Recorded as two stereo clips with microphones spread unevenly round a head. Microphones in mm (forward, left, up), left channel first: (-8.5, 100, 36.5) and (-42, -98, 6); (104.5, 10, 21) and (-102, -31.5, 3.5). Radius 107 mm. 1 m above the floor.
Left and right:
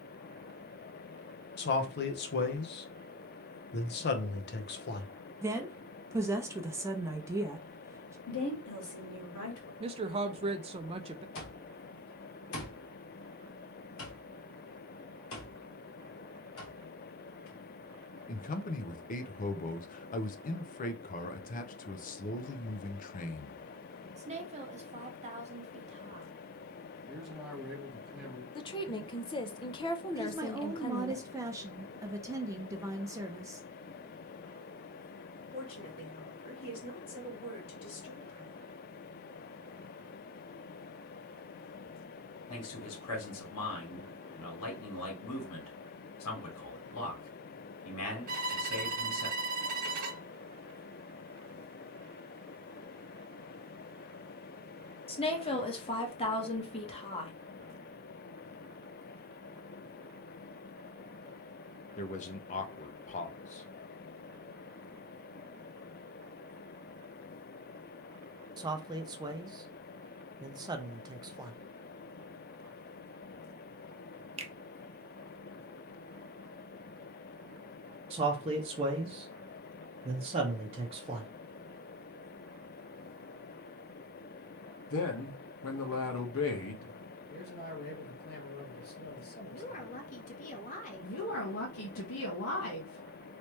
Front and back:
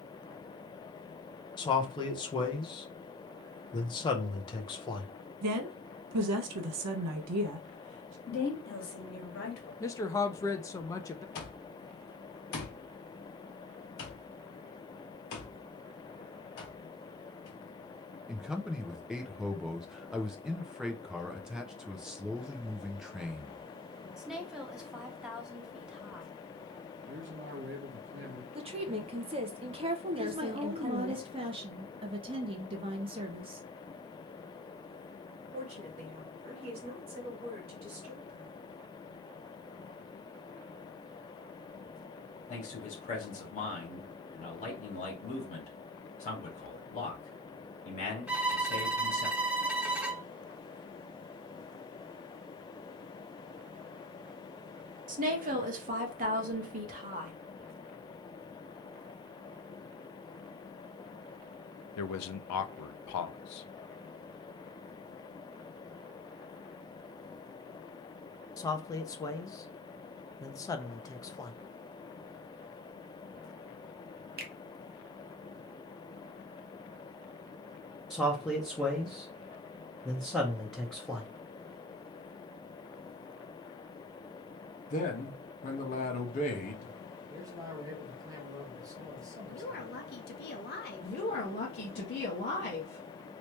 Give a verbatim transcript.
Softly it sways, then suddenly takes flight. Then, possessed with a sudden idea, Dame Elsie knew right. Mister Hobbs read so much of it. In company with eight hobos, I was in a freight car attached to a slowly moving train. Snakeville is five thousand feet high. Here's why we're able to climb. The treatment consists in careful nursing and cleanliness. It is my own modest fashion of attending divine service. Fortunately, however, he has not said a word to disturb her. Thanks to his presence of mind and a lightning-like movement, some would call it luck, he managed to save himself. Snakeville is five thousand feet high. There was an awkward pause. Softly it sways, then suddenly takes flight. Softly it sways, then suddenly takes flight. Then, when the lad obeyed, here's why we're able to climb over the snow. You are lucky to be alive. You are lucky to be alive.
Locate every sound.
1.6 s a man speaking: 75° left, 0.8 m
5.4 s a woman speaking: 175° right, 0.7 m
8.3 s a woman speaking: 60° left, 1.8 m
9.8 s a woman speaking: 65° right, 0.5 m
11.3 s an alarm clock: 55° left, 1.3 m
18.3 s a man speaking: 115° left, 0.6 m
24.2 s a woman speaking: 90° right, 0.9 m
27.1 s a man speaking: 175° left, 1.5 m
28.6 s a woman speaking: 145° left, 0.7 m
30.1 s a woman speaking: 145° right, 0.8 m
35.5 s a woman speaking: 130° left, 2 m
42.5 s a man speaking: 70° left, 1.9 m
48.3 s a violin: 80° right, 0.6 m
55.1 s a woman speaking: 145° left, 1.2 m
62.0 s a man speaking: 20° left, 0.6 m
68.6 s a man speaking: 60° right, 0.6 m
74.4 s a finger snap: 145° right, 0.8 m
78.1 s a man speaking: 85° right, 0.7 m
84.9 s a man speaking: 65° left, 1.4 m
87.3 s a man speaking: 120° left, 1.3 m
89.5 s a woman speaking: 35° left, 1.0 m
91.0 s a woman speaking: 75° left, 1.1 m